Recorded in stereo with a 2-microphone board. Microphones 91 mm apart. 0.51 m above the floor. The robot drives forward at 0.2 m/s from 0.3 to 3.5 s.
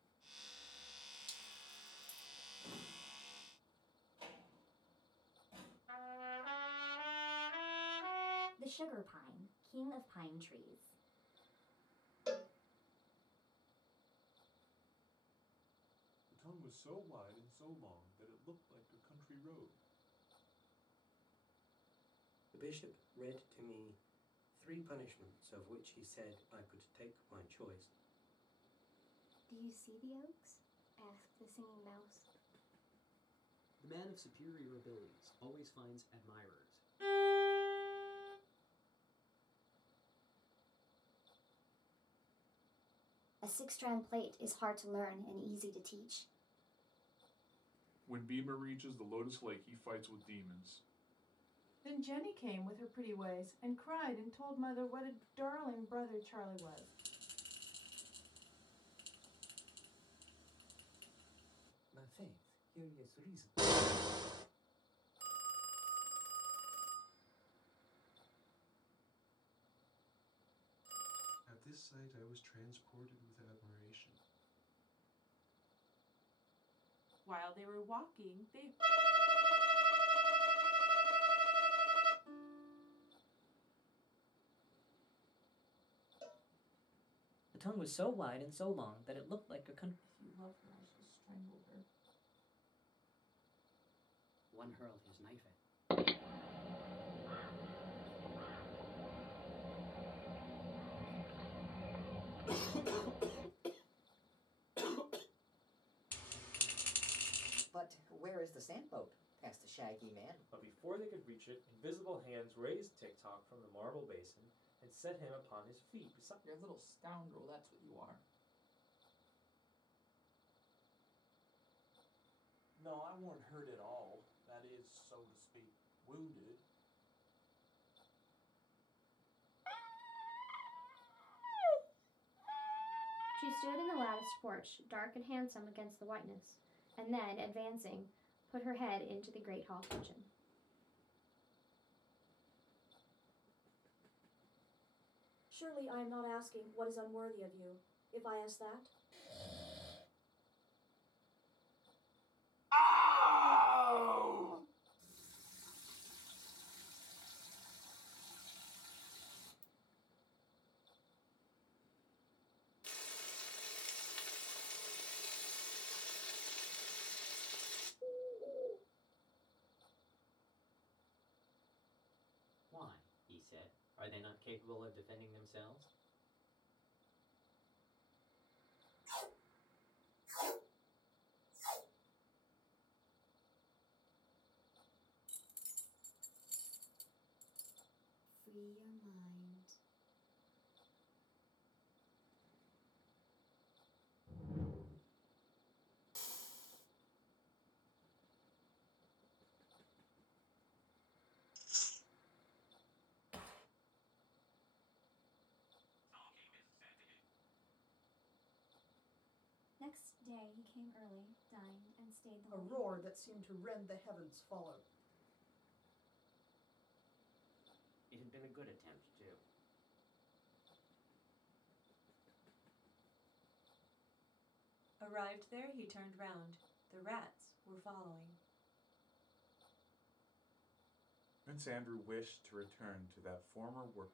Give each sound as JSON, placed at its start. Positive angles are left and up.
{"t": 1.3, "sound": "dripping", "side_deg": -70, "distance_m": 1.7}
{"t": 2.6, "sound": "a drawer", "side_deg": -70, "distance_m": 1.5}
{"t": 5.9, "sound": "a trumpet", "side_deg": -70, "distance_m": 2.0}
{"t": 8.6, "sound": "a woman speaking", "side_deg": -50, "distance_m": 1.5}
{"t": 12.3, "sound": "a cowbell", "side_deg": -40, "distance_m": 2.0}
{"t": 16.3, "sound": "a man speaking", "side_deg": -30, "distance_m": 1.5}
{"t": 22.5, "sound": "a man speaking", "side_deg": -20, "distance_m": 1.2}
{"t": 29.5, "sound": "a woman speaking", "side_deg": 30, "distance_m": 0.7}
{"t": 33.8, "sound": "a man speaking", "side_deg": 45, "distance_m": 1.1}
{"t": 37.0, "sound": "a violin", "side_deg": -25, "distance_m": 1.5}
{"t": 43.4, "sound": "a woman speaking", "side_deg": -45, "distance_m": 1.0}
{"t": 48.1, "sound": "a man speaking", "side_deg": -20, "distance_m": 0.8}
{"t": 51.8, "sound": "a woman speaking", "side_deg": 15, "distance_m": 1.3}
{"t": 56.6, "sound": "a bell", "side_deg": -70, "distance_m": 1.3}
{"t": 61.9, "sound": "a man speaking", "side_deg": -25, "distance_m": 1.3}
{"t": 63.6, "sound": "an explosion", "side_deg": -50, "distance_m": 0.5}
{"t": 65.2, "sound": "a phone ringing", "side_deg": -25, "distance_m": 1.0}
{"t": 71.5, "sound": "a man speaking", "side_deg": 10, "distance_m": 1.6}
{"t": 77.3, "sound": "a woman speaking", "side_deg": -20, "distance_m": 0.9}
{"t": 78.8, "sound": "a violin", "side_deg": -60, "distance_m": 0.6}
{"t": 82.2, "sound": "a guitar", "side_deg": -55, "distance_m": 1.7}
{"t": 86.2, "sound": "a cowbell", "side_deg": -55, "distance_m": 1.0}
{"t": 87.5, "sound": "a man speaking", "side_deg": 5, "distance_m": 0.7}
{"t": 90.0, "sound": "a woman speaking", "side_deg": -55, "distance_m": 2.5}
{"t": 94.5, "sound": "a man speaking", "side_deg": -15, "distance_m": 0.9}
{"t": 95.9, "sound": "breathing", "side_deg": -15, "distance_m": 0.9}
{"t": 102.5, "sound": "a cough", "side_deg": 25, "distance_m": 0.7}
{"t": 106.1, "sound": "a bell", "side_deg": 20, "distance_m": 1.1}
{"t": 107.7, "sound": "a man speaking", "side_deg": -40, "distance_m": 1.2}
{"t": 110.5, "sound": "a man speaking", "side_deg": -40, "distance_m": 0.9}
{"t": 116.4, "sound": "a woman speaking", "side_deg": -60, "distance_m": 1.6}
{"t": 122.8, "sound": "a man speaking", "side_deg": -65, "distance_m": 2.0}
{"t": 129.7, "sound": "a squeak", "side_deg": 15, "distance_m": 0.5}
{"t": 133.4, "sound": "a woman speaking", "side_deg": -15, "distance_m": 0.7}
{"t": 139.8, "sound": "a door slam", "side_deg": 20, "distance_m": 0.8}
{"t": 145.5, "sound": "a woman speaking", "side_deg": -50, "distance_m": 2.0}
{"t": 149.1, "sound": "snoring", "side_deg": 0, "distance_m": 1.3}
{"t": 152.7, "sound": "a scream", "side_deg": -60, "distance_m": 2.0}
{"t": 155.0, "sound": "a running tap", "side_deg": -50, "distance_m": 1.6}
{"t": 159.6, "sound": "a ringtone", "side_deg": -70, "distance_m": 0.6}
{"t": 162.8, "sound": "frying", "side_deg": 15, "distance_m": 0.8}
{"t": 168.0, "sound": "a bird", "side_deg": -10, "distance_m": 0.5}
{"t": 172.7, "sound": "a man speaking", "side_deg": -60, "distance_m": 1.9}
{"t": 179.1, "sound": "tape being pulled", "side_deg": -65, "distance_m": 2.0}
{"t": 185.3, "sound": "keys jangling", "side_deg": -10, "distance_m": 0.6}
{"t": 188.3, "sound": "a woman speaking", "side_deg": -55, "distance_m": 1.6}
{"t": 194.3, "sound": "a whoosh", "side_deg": -55, "distance_m": 2.5}
{"t": 196.2, "sound": "frying", "side_deg": 40, "distance_m": 0.8}
{"t": 201.6, "sound": "chewing", "side_deg": -85, "distance_m": 1.6}
{"t": 203.3, "sound": "a gunshot", "side_deg": -20, "distance_m": 0.7}
{"t": 206.1, "sound": "whispering", "side_deg": -20, "distance_m": 0.8}
{"t": 209.8, "sound": "a woman speaking", "side_deg": -65, "distance_m": 2.0}
{"t": 212.5, "sound": "a woman speaking", "side_deg": 15, "distance_m": 1.7}
{"t": 218.1, "sound": "a man speaking", "side_deg": -40, "distance_m": 1.2}
{"t": 225.0, "sound": "a woman speaking", "side_deg": -30, "distance_m": 1.2}
{"t": 231.5, "sound": "a man speaking", "side_deg": -25, "distance_m": 0.9}